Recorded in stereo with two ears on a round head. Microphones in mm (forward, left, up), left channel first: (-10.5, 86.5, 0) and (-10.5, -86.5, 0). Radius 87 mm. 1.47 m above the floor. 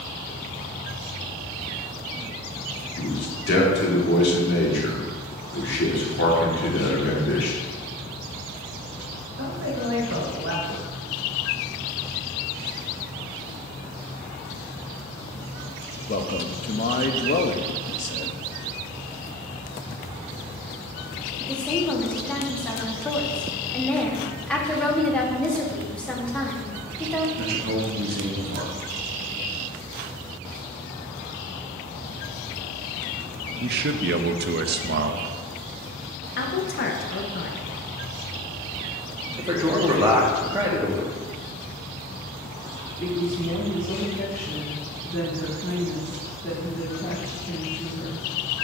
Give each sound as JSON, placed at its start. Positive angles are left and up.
{"t": 3.0, "sound": "a man speaking", "side_deg": 55, "distance_m": 1.7}
{"t": 9.4, "sound": "a woman speaking", "side_deg": -75, "distance_m": 1.6}
{"t": 16.1, "sound": "a man speaking", "side_deg": 40, "distance_m": 0.6}
{"t": 21.4, "sound": "a woman speaking", "side_deg": 5, "distance_m": 1.3}
{"t": 27.4, "sound": "a man speaking", "side_deg": -55, "distance_m": 1.2}
{"t": 33.6, "sound": "a man speaking", "side_deg": -55, "distance_m": 0.5}
{"t": 36.4, "sound": "a woman speaking", "side_deg": 55, "distance_m": 1.0}
{"t": 39.4, "sound": "a man speaking", "side_deg": -20, "distance_m": 1.2}
{"t": 43.0, "sound": "a woman speaking", "side_deg": 15, "distance_m": 3.0}